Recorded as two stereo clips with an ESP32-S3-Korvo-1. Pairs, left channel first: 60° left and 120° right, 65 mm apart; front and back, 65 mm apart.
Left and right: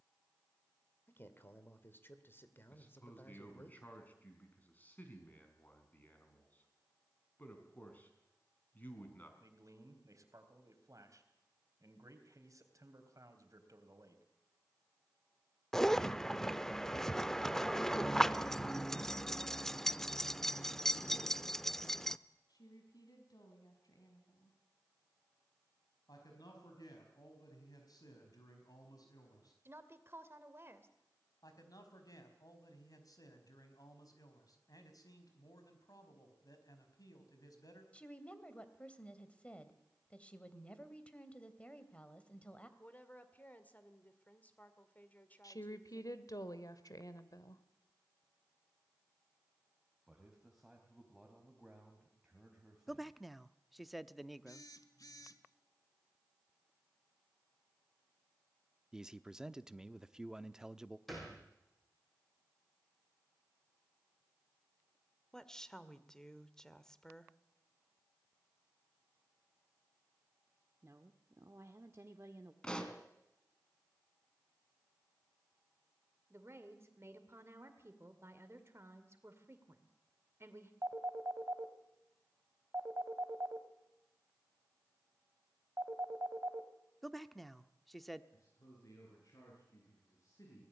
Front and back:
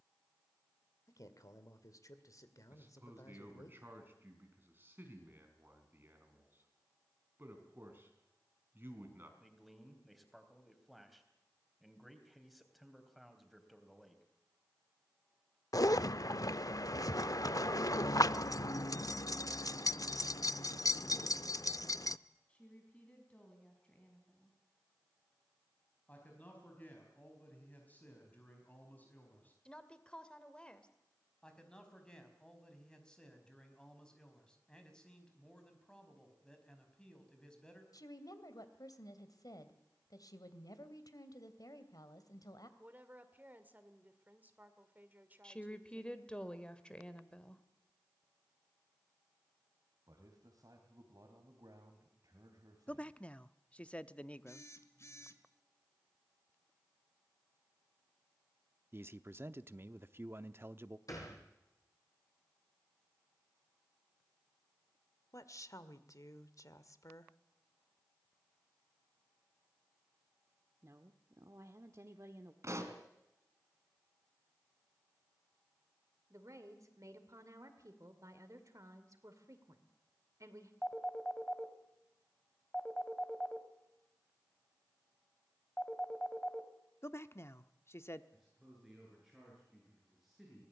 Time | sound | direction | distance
1.1 | a man speaking | 10° left | 2 m
2.7 | a man speaking | 125° left | 4.5 m
9.4 | a man speaking | 90° right | 3.5 m
15.7 | a zipper | 20° right | 0.5 m
22.5 | a woman speaking | 70° left | 4 m
26.1 | a man speaking | 65° left | 4.5 m
29.6 | a woman speaking | 75° right | 2 m
31.4 | a man speaking | 80° left | 4.5 m
37.9 | a woman speaking | 10° right | 2.5 m
42.8 | a woman speaking | 120° left | 2.0 m
45.4 | a woman speaking | 75° left | 1.7 m
50.1 | a man speaking | 155° left | 3.5 m
52.9 | a man speaking | 30° right | 0.7 m
54.5 | a phone buzzing | 40° left | 1.5 m
58.9 | a man speaking | 165° left | 0.8 m
61.1 | a thud | 30° right | 8.5 m
65.3 | a woman speaking | 20° right | 1.6 m
70.8 | a woman speaking | 155° right | 1.2 m
72.6 | a pop | 140° left | 2.5 m
76.3 | a woman speaking | 160° right | 2.5 m
80.8 | a phone ringing | 80° right | 1.7 m
87.0 | a man speaking | 25° right | 0.8 m
88.3 | a man speaking | 95° left | 8 m